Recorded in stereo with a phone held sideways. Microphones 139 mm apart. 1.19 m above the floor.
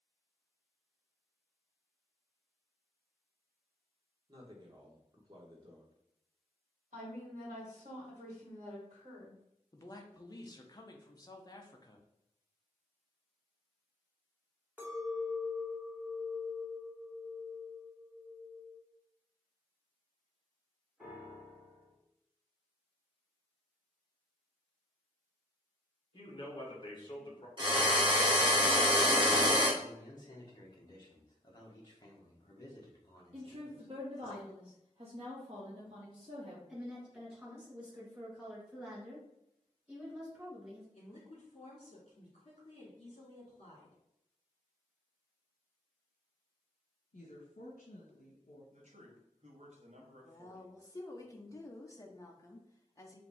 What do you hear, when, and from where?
4.3 s a man speaking: 35° right (ahead or behind), 1.3 m
6.9 s a woman speaking: 65° right (ahead or behind), 2 m
9.7 s a man speaking: 30° left (ahead or behind), 0.7 m
14.8 s a clink: 15° right (ahead or behind), 1.8 m
21.0 s a piano: centre (ahead or behind), 2 m
26.1 s a man speaking: 35° left (ahead or behind), 1.4 m
27.6 s a drill: 35° right (ahead or behind), 1.1 m
29.8 s a man speaking: 30° left (ahead or behind), 1.1 m
33.3 s a woman speaking: 45° right (ahead or behind), 0.8 m
36.7 s a woman speaking: 5° right (ahead or behind), 1.3 m
41.0 s a woman speaking: 50° left (ahead or behind), 2.5 m
47.1 s a woman speaking: 70° left (ahead or behind), 1.2 m
48.7 s a man speaking: 60° right (ahead or behind), 1.1 m
50.2 s a woman speaking: 25° left (ahead or behind), 0.7 m